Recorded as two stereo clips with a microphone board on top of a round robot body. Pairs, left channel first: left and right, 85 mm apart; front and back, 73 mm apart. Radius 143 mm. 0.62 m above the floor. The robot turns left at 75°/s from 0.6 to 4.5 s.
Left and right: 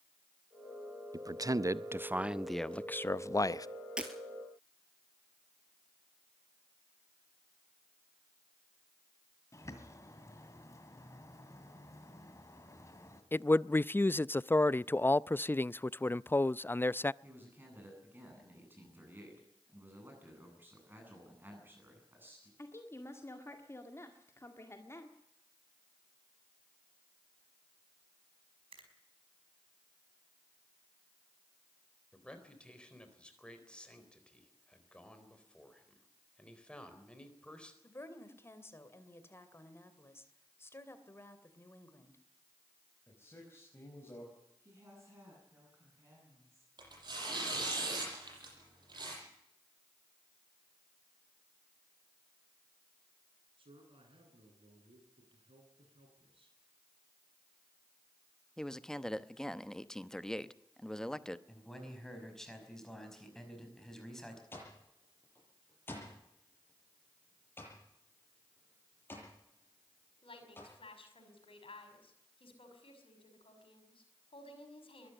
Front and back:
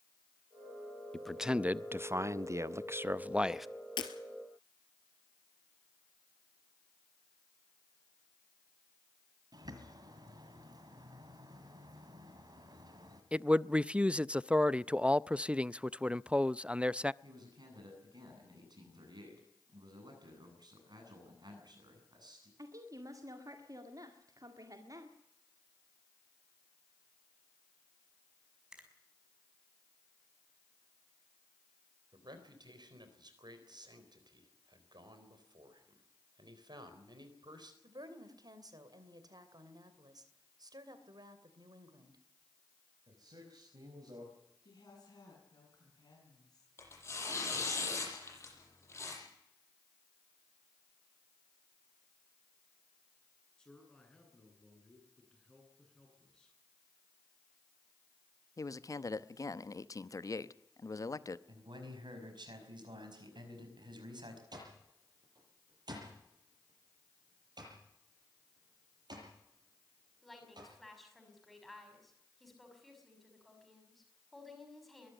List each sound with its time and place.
1.1 s a man speaking: 80° right, 0.7 m; by 3.7 s 90° left, 0.7 m
4.0 s breaking glass: 10° right, 1.4 m; by 4.1 s 20° right, 1.4 m
9.5 s a bird: 145° left, 2 m
13.3 s a man speaking: 125° left, 0.5 m
17.2 s a man speaking: 160° right, 9.5 m
22.6 s a woman speaking: 145° left, 2 m
28.7 s a finger snap: 100° right, 5 m
32.1 s a man speaking: 170° left, 4 m
37.8 s a woman speaking: 150° left, 2.5 m
43.1 s a man speaking: 155° left, 5 m
44.6 s a woman speaking: 30° right, 7 m
46.8 s tearing paper: 55° right, 8.5 m
53.6 s a man speaking: 80° right, 8.5 m
58.6 s a man speaking: 10° left, 1.1 m
61.5 s a man speaking: 175° left, 5 m
64.5 s an alarm clock: 155° left, 8.5 m
70.2 s a woman speaking: 90° left, 6 m